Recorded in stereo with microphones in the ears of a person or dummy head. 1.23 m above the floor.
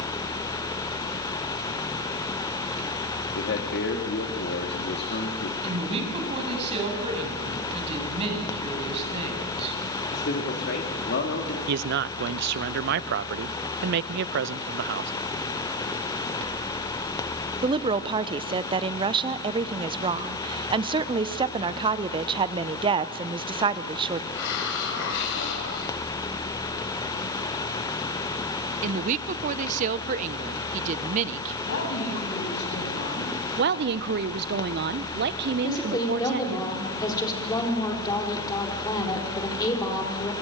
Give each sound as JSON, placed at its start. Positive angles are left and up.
{"t": 3.4, "sound": "a man speaking", "side_deg": 65, "distance_m": 2.0}
{"t": 5.6, "sound": "a woman speaking", "side_deg": -30, "distance_m": 7.0}
{"t": 10.1, "sound": "a man speaking", "side_deg": 55, "distance_m": 3.0}
{"t": 11.7, "sound": "a man speaking", "side_deg": -60, "distance_m": 0.7}
{"t": 17.6, "sound": "a woman speaking", "side_deg": -25, "distance_m": 0.8}
{"t": 24.3, "sound": "a hiss", "side_deg": 75, "distance_m": 3.0}
{"t": 28.8, "sound": "a woman speaking", "side_deg": -40, "distance_m": 0.8}
{"t": 31.6, "sound": "a woman speaking", "side_deg": 80, "distance_m": 8.5}
{"t": 33.6, "sound": "a woman speaking", "side_deg": -55, "distance_m": 0.7}
{"t": 35.6, "sound": "a woman speaking", "side_deg": 25, "distance_m": 3.5}